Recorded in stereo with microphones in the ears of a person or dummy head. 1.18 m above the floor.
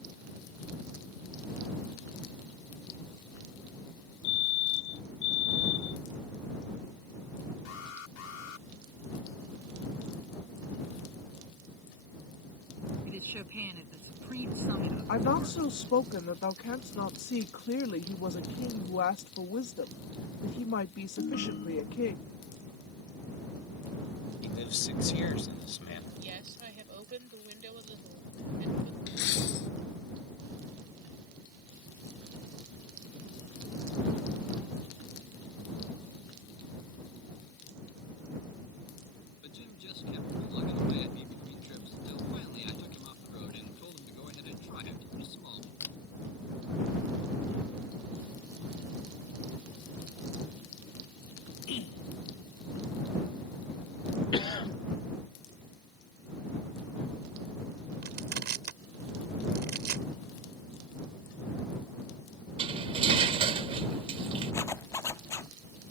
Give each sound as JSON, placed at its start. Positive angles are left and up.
{"t": 4.2, "sound": "a fire alarm", "side_deg": 65}
{"t": 7.7, "sound": "an alarm", "side_deg": 75}
{"t": 13.1, "sound": "a woman speaking", "side_deg": -15}
{"t": 15.1, "sound": "a woman speaking", "side_deg": 55}
{"t": 21.2, "sound": "a ringtone", "side_deg": 45}
{"t": 24.4, "sound": "a man speaking", "side_deg": 70}
{"t": 26.2, "sound": "a woman speaking", "side_deg": -45}
{"t": 29.1, "sound": "a dropped coin", "side_deg": 65}
{"t": 39.4, "sound": "a man speaking", "side_deg": 60}
{"t": 45.8, "sound": "a camera shutter", "side_deg": 10}
{"t": 51.7, "sound": "throat clearing", "side_deg": 75}
{"t": 54.3, "sound": "a cough", "side_deg": 25}
{"t": 58.0, "sound": "crushing", "side_deg": -50}
{"t": 62.6, "sound": "cutlery clinking", "side_deg": -35}
{"t": 64.5, "sound": "a zipper", "side_deg": 15}